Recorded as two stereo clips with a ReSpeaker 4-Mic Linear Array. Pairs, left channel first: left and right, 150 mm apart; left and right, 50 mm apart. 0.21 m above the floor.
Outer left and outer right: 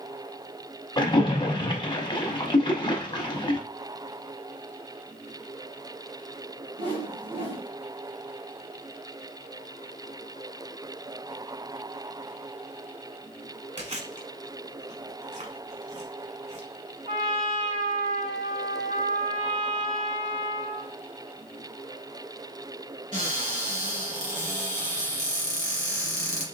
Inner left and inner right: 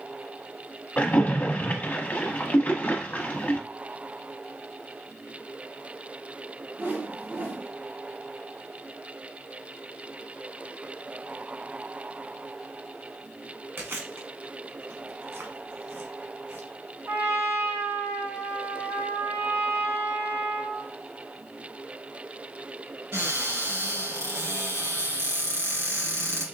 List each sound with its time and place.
1.0 s a splash: 35° left (ahead or behind), 0.7 m
6.8 s a whoosh: 45° right (ahead or behind), 2 m
13.8 s chewing: 55° right (ahead or behind), 1.1 m
17.1 s a trumpet: 70° right (ahead or behind), 2.5 m
23.1 s a cupboard door: 60° right (ahead or behind), 2 m